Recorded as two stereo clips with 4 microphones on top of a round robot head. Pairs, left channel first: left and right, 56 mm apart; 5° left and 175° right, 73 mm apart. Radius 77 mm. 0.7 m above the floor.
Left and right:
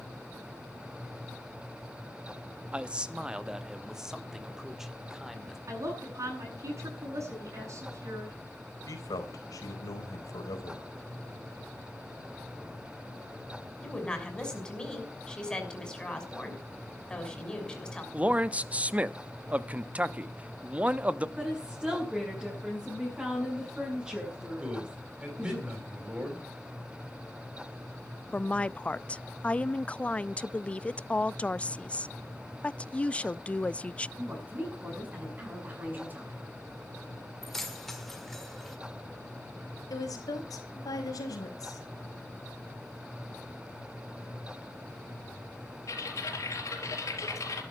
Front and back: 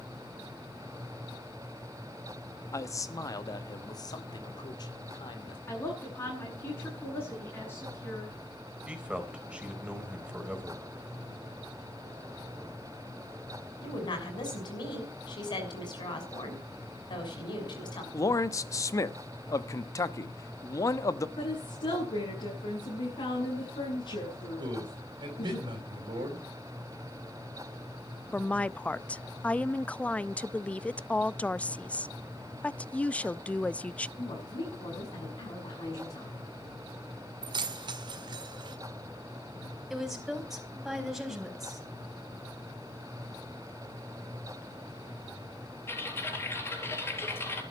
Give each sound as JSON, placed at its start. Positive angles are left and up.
{"t": 2.7, "sound": "a man speaking", "azimuth_deg": -25, "distance_m": 1.4}
{"t": 5.7, "sound": "a woman speaking", "azimuth_deg": -60, "distance_m": 9.0}
{"t": 8.9, "sound": "a man speaking", "azimuth_deg": 110, "distance_m": 4.5}
{"t": 13.8, "sound": "a woman speaking", "azimuth_deg": 15, "distance_m": 6.5}
{"t": 18.1, "sound": "a man speaking", "azimuth_deg": -30, "distance_m": 1.0}
{"t": 21.4, "sound": "a woman speaking", "azimuth_deg": -10, "distance_m": 7.5}
{"t": 24.6, "sound": "a man speaking", "azimuth_deg": -160, "distance_m": 5.5}
{"t": 28.3, "sound": "a woman speaking", "azimuth_deg": 50, "distance_m": 0.5}
{"t": 34.2, "sound": "a woman speaking", "azimuth_deg": -30, "distance_m": 7.0}
{"t": 37.4, "sound": "keys jangling", "azimuth_deg": 175, "distance_m": 1.6}
{"t": 39.9, "sound": "a woman speaking", "azimuth_deg": 95, "distance_m": 5.0}
{"t": 45.9, "sound": "typing on a keyboard", "azimuth_deg": 60, "distance_m": 4.5}